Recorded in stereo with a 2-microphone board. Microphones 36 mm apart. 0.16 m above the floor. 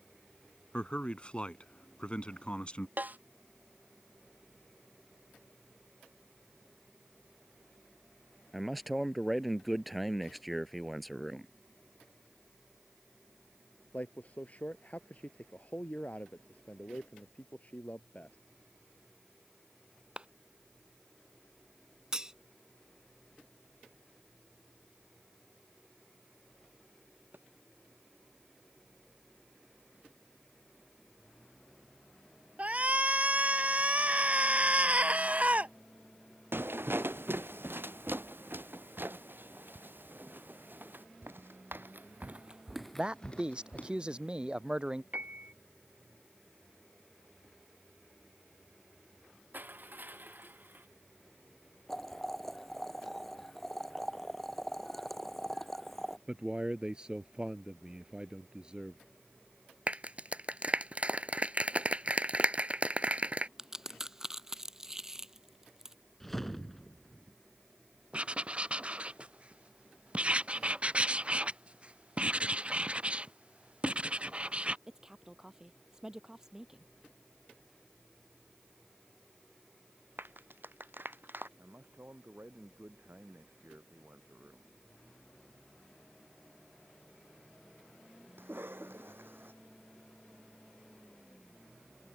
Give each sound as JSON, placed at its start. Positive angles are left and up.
{"t": 0.7, "sound": "a man speaking", "side_deg": 30}
{"t": 3.0, "sound": "a snare drum", "side_deg": -50}
{"t": 8.5, "sound": "a man speaking", "side_deg": 0}
{"t": 13.9, "sound": "a man speaking", "side_deg": 45}
{"t": 20.2, "sound": "a clap", "side_deg": -25}
{"t": 22.1, "sound": "cutlery clinking", "side_deg": -15}
{"t": 27.3, "sound": "a thud", "side_deg": -65}
{"t": 32.6, "sound": "a shout", "side_deg": -40}
{"t": 36.5, "sound": "footsteps", "side_deg": -75}
{"t": 41.2, "sound": "footsteps", "side_deg": -80}
{"t": 42.9, "sound": "a man speaking", "side_deg": -25}
{"t": 45.1, "sound": "a piano", "side_deg": -50}
{"t": 49.5, "sound": "crushing", "side_deg": -60}
{"t": 51.9, "sound": "boiling", "side_deg": 10}
{"t": 56.3, "sound": "a man speaking", "side_deg": -25}
{"t": 59.9, "sound": "a clap", "side_deg": -40}
{"t": 63.6, "sound": "a crack", "side_deg": -15}
{"t": 66.2, "sound": "a whoosh", "side_deg": 5}
{"t": 68.1, "sound": "writing", "side_deg": -35}
{"t": 74.9, "sound": "a woman speaking", "side_deg": -15}
{"t": 80.2, "sound": "a clap", "side_deg": -70}
{"t": 81.6, "sound": "a man speaking", "side_deg": -80}
{"t": 88.4, "sound": "a cough", "side_deg": -80}